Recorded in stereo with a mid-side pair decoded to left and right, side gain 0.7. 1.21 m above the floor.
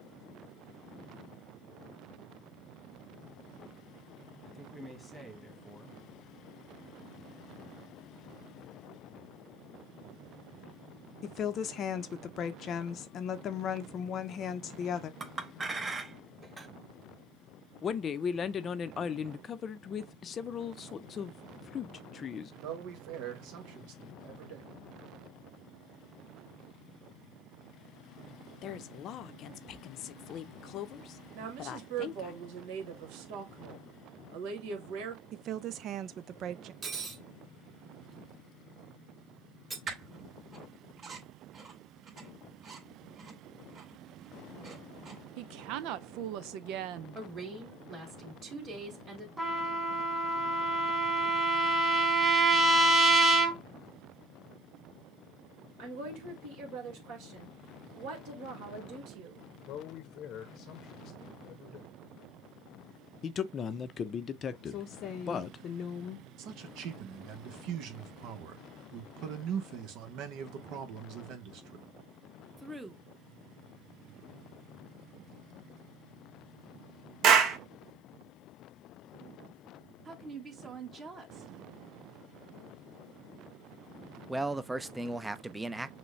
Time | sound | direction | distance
4.4 | a man speaking | straight ahead | 1.3 m
11.2 | a woman speaking | 45° left | 0.6 m
15.2 | a clink | 20° right | 0.8 m
17.8 | a woman speaking | 35° left | 0.6 m
22.6 | a man speaking | 65° right | 1.4 m
28.6 | a woman speaking | 50° left | 0.7 m
31.3 | a woman speaking | 65° right | 1.4 m
35.3 | a woman speaking | 45° right | 0.5 m
36.8 | cutlery clinking | 20° right | 2.5 m
39.9 | a squeak | 35° right | 2.5 m
45.4 | a woman speaking | 65° right | 0.6 m
47.1 | a woman speaking | 30° right | 2.5 m
49.4 | a trumpet | 5° right | 1.6 m
55.8 | a woman speaking | 55° right | 1.8 m
59.7 | a man speaking | 55° left | 0.8 m
63.2 | a man speaking | 35° left | 0.6 m
64.7 | a woman speaking | 50° left | 0.7 m
66.4 | a man speaking | 60° right | 0.9 m
72.6 | a woman speaking | 10° right | 0.9 m
77.2 | a clap | 50° right | 1.2 m
80.0 | a woman speaking | 30° right | 1.3 m
84.3 | a man speaking | 10° right | 0.5 m